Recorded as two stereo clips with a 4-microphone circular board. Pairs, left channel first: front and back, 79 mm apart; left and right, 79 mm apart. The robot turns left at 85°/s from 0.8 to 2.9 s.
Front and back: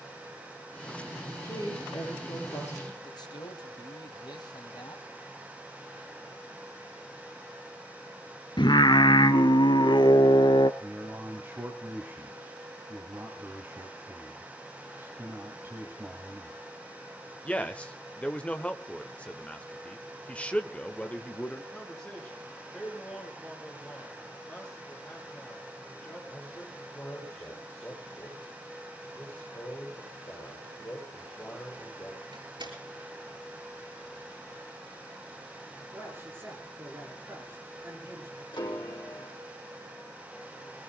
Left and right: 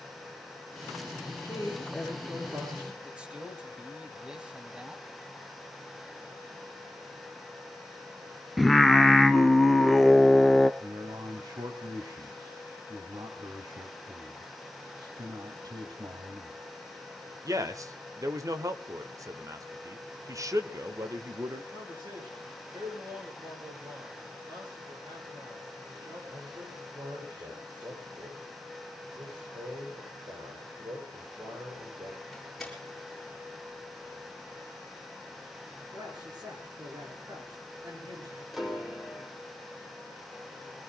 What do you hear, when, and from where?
1.4 s a woman speaking: 55° left, 9 m; by 2.9 s 70° right, 9 m
3.0 s a man speaking: 15° right, 2 m
8.6 s singing: straight ahead, 1.0 m
10.8 s a man speaking: 125° right, 2.5 m
17.4 s a man speaking: 70° right, 1.4 m
21.7 s a man speaking: 80° right, 9.5 m
26.3 s a man speaking: 60° right, 10 m
32.3 s a door slam: straight behind, 6.5 m
35.9 s a man speaking: 120° right, 8.5 m
38.5 s a piano: 5° right, 4 m